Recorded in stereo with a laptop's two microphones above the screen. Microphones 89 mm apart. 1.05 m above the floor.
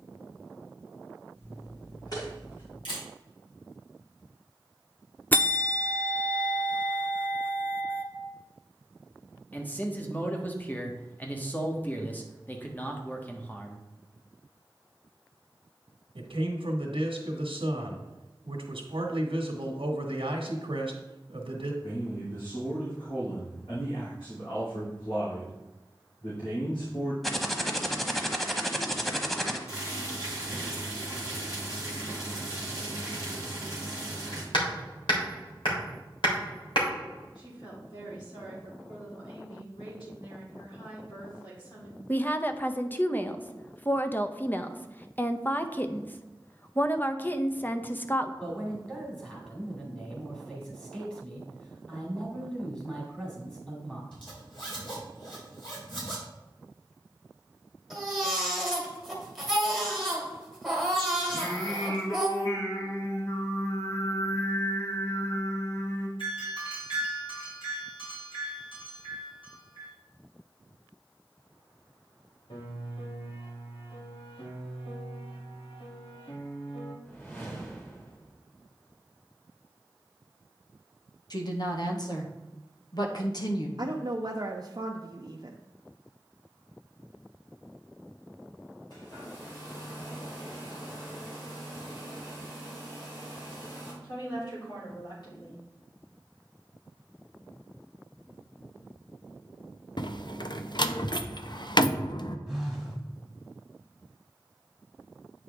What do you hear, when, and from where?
1.4 s footsteps: 25° left (ahead or behind), 1.9 m; by 2.8 s 60° left (ahead or behind), 3.5 m
2.9 s a camera shutter: 80° left, 4 m
5.3 s a bell: 20° left (ahead or behind), 0.6 m
9.5 s a man speaking: 20° left (ahead or behind), 1.3 m
16.1 s a man speaking: 85° right, 1.5 m
21.8 s a man speaking: 75° left (ahead or behind), 3 m
27.2 s typing on a keyboard: centre (ahead or behind), 0.9 m
29.7 s boiling: 40° left (ahead or behind), 2.5 m
34.5 s hammering: 70° left (ahead or behind), 3.5 m
37.4 s a woman speaking: 70° left (ahead or behind), 3.5 m
42.1 s a woman speaking: 20° left (ahead or behind), 0.7 m
48.4 s a man speaking: 10° left (ahead or behind), 2.5 m
54.1 s a zipper: 70° left (ahead or behind), 3.5 m
57.9 s a baby crying: centre (ahead or behind), 1.7 m
61.3 s singing: 30° left (ahead or behind), 1.3 m
66.2 s a doorbell: 80° left, 3.5 m
72.5 s a piano: 80° left, 1.3 m
77.0 s a whoosh: 25° left (ahead or behind), 1.9 m
81.3 s a woman speaking: 50° left (ahead or behind), 1.0 m
83.8 s a woman speaking: 50° right (ahead or behind), 0.7 m
88.9 s a hair dryer: 55° left (ahead or behind), 3.5 m
94.0 s a woman speaking: 55° left (ahead or behind), 3 m
100.0 s a door slam: 60° left (ahead or behind), 0.5 m
102.5 s a phone buzzing: centre (ahead or behind), 1.7 m